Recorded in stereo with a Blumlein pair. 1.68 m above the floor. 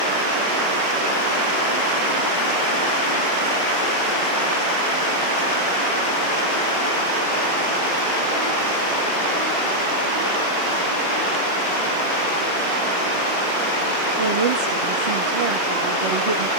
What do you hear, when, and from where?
14.2 s a woman speaking: 50° right, 0.7 m